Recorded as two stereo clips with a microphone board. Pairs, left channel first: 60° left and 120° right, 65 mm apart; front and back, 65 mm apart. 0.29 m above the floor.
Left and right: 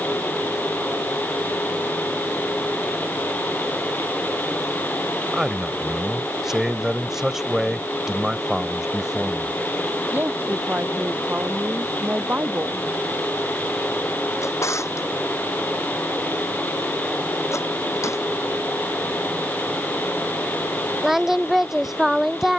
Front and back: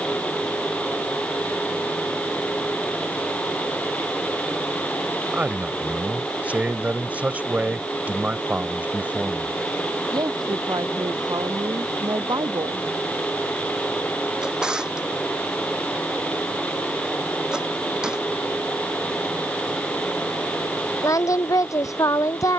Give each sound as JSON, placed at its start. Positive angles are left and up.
{"t": 5.3, "sound": "a man speaking", "azimuth_deg": 170}
{"t": 10.1, "sound": "a woman speaking", "azimuth_deg": 180}
{"t": 14.4, "sound": "a drawer", "azimuth_deg": 100}
{"t": 21.0, "sound": "singing", "azimuth_deg": -35}